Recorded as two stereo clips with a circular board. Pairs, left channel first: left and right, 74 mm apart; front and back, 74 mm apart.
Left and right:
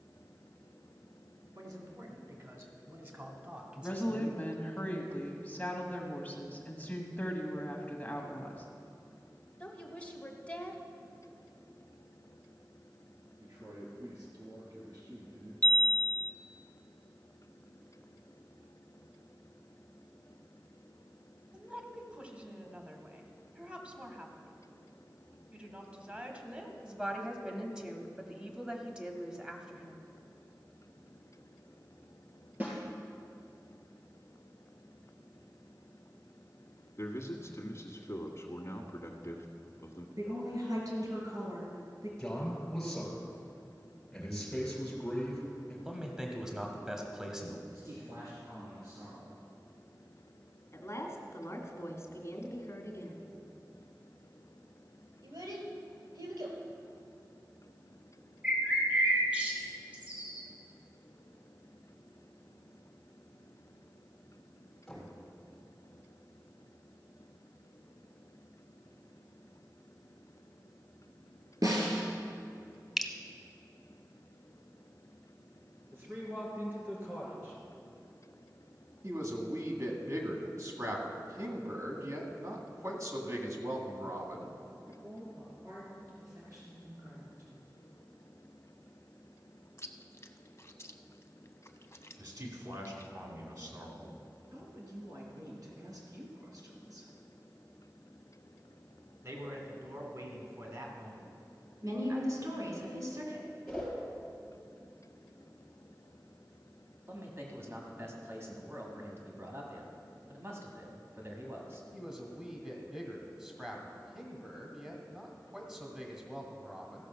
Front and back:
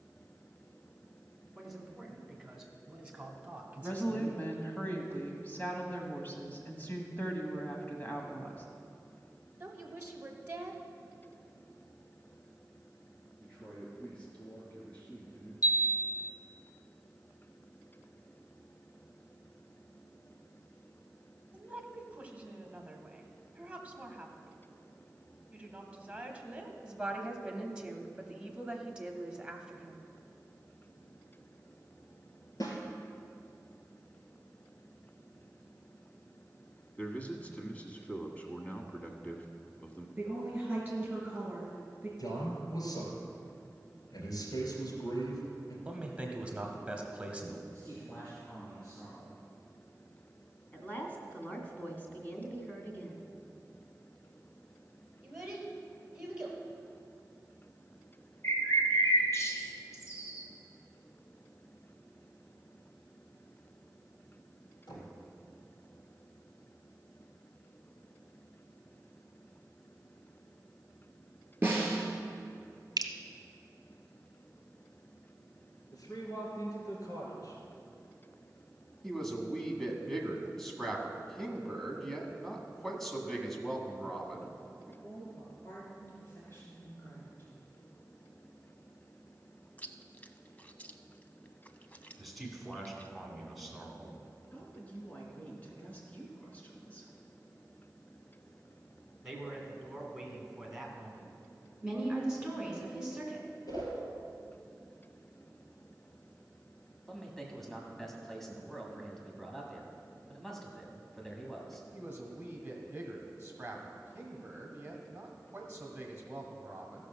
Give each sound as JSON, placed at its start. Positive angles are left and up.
{"t": 1.5, "sound": "a man speaking", "azimuth_deg": -95, "distance_m": 2.5}
{"t": 3.8, "sound": "a woman speaking", "azimuth_deg": 40, "distance_m": 1.5}
{"t": 9.6, "sound": "a woman speaking", "azimuth_deg": 145, "distance_m": 1.0}
{"t": 13.4, "sound": "a man speaking", "azimuth_deg": -70, "distance_m": 4.0}
{"t": 15.6, "sound": "a chime", "azimuth_deg": 20, "distance_m": 0.6}
{"t": 21.5, "sound": "a woman speaking", "azimuth_deg": -135, "distance_m": 1.2}
{"t": 26.8, "sound": "a woman speaking", "azimuth_deg": -135, "distance_m": 1.0}
{"t": 32.6, "sound": "a snare drum", "azimuth_deg": -25, "distance_m": 3.0}
{"t": 37.0, "sound": "a man speaking", "azimuth_deg": 60, "distance_m": 1.4}
{"t": 40.2, "sound": "a woman speaking", "azimuth_deg": -110, "distance_m": 3.0}
{"t": 42.2, "sound": "a man speaking", "azimuth_deg": 5, "distance_m": 3.5}
{"t": 45.9, "sound": "a man speaking", "azimuth_deg": -155, "distance_m": 1.1}
{"t": 47.7, "sound": "a man speaking", "azimuth_deg": -75, "distance_m": 3.5}
{"t": 50.7, "sound": "a woman speaking", "azimuth_deg": 60, "distance_m": 2.0}
{"t": 55.2, "sound": "a child speaking", "azimuth_deg": -100, "distance_m": 3.0}
{"t": 58.4, "sound": "a bird", "azimuth_deg": -20, "distance_m": 1.8}
{"t": 64.9, "sound": "knocking", "azimuth_deg": 0, "distance_m": 4.5}
{"t": 71.6, "sound": "a snare drum", "azimuth_deg": -115, "distance_m": 3.0}
{"t": 73.0, "sound": "dripping", "azimuth_deg": -175, "distance_m": 0.8}
{"t": 75.9, "sound": "a man speaking", "azimuth_deg": -25, "distance_m": 3.5}
{"t": 79.0, "sound": "a man speaking", "azimuth_deg": -85, "distance_m": 1.7}
{"t": 85.0, "sound": "a woman speaking", "azimuth_deg": -50, "distance_m": 4.0}
{"t": 89.8, "sound": "chewing", "azimuth_deg": 60, "distance_m": 0.5}
{"t": 92.2, "sound": "a man speaking", "azimuth_deg": -90, "distance_m": 2.5}
{"t": 94.5, "sound": "a woman speaking", "azimuth_deg": -65, "distance_m": 2.5}
{"t": 99.2, "sound": "a man speaking", "azimuth_deg": -95, "distance_m": 2.5}
{"t": 101.8, "sound": "a woman speaking", "azimuth_deg": -105, "distance_m": 2.5}
{"t": 103.7, "sound": "a whoosh", "azimuth_deg": -5, "distance_m": 4.5}
{"t": 107.1, "sound": "a man speaking", "azimuth_deg": -85, "distance_m": 1.5}
{"t": 111.9, "sound": "a man speaking", "azimuth_deg": -145, "distance_m": 1.6}